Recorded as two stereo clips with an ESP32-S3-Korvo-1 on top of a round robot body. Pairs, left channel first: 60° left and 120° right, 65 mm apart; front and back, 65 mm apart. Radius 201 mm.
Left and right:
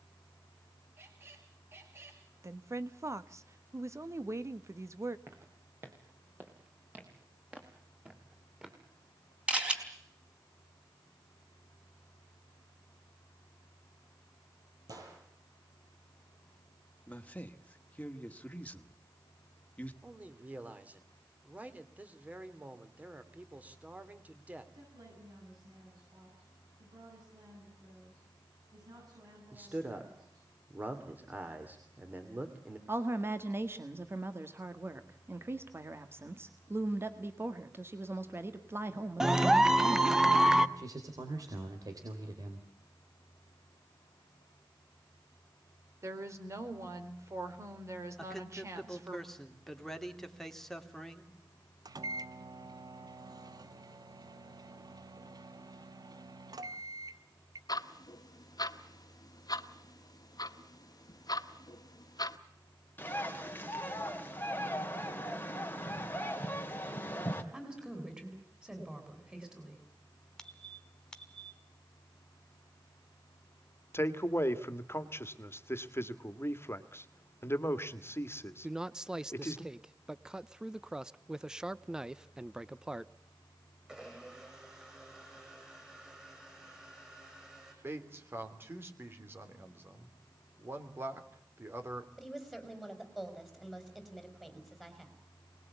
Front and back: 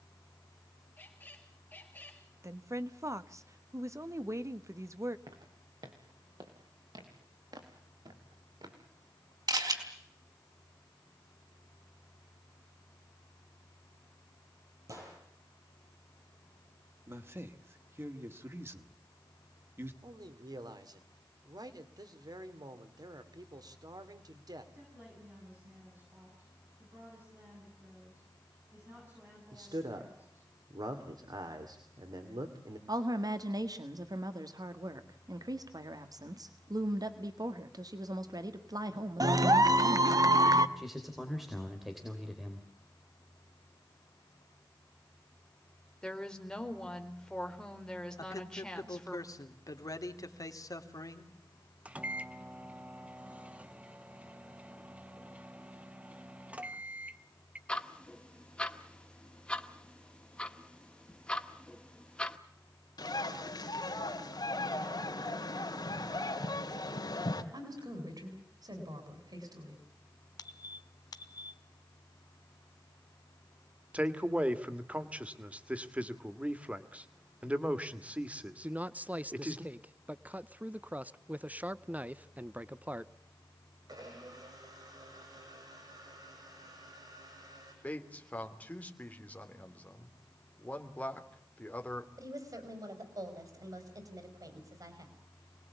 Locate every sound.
1.0 s a squeak: 65° right, 2.5 m
2.4 s a woman speaking: 150° right, 1.7 m
5.3 s footsteps: 170° right, 4 m; by 8.8 s 165° left, 6 m
9.5 s a camera shutter: 165° left, 4 m
14.9 s a gunshot: 145° right, 8 m
17.1 s a man speaking: 130° left, 1.8 m
20.0 s a man speaking: 175° left, 2.5 m
24.7 s a woman speaking: 125° right, 9.5 m
29.5 s a man speaking: 175° left, 3 m
32.9 s a woman speaking: 170° right, 1.8 m
39.2 s a clap: 160° left, 1.4 m
40.8 s a man speaking: 95° right, 3.5 m
46.0 s a woman speaking: 80° right, 4.5 m
48.2 s a man speaking: 25° right, 3 m
51.9 s a microwave: 110° right, 1.2 m
57.7 s ticking: 75° left, 1.3 m
63.0 s a bird: straight ahead, 2.5 m
67.5 s a woman speaking: 165° left, 7 m
70.4 s a squeak: 20° right, 0.8 m
73.9 s a man speaking: 110° left, 1.8 m
78.6 s a man speaking: 175° left, 1.0 m
83.9 s a blender: 165° left, 7 m
87.8 s a man speaking: 65° right, 3.5 m
92.2 s a woman speaking: 155° left, 5 m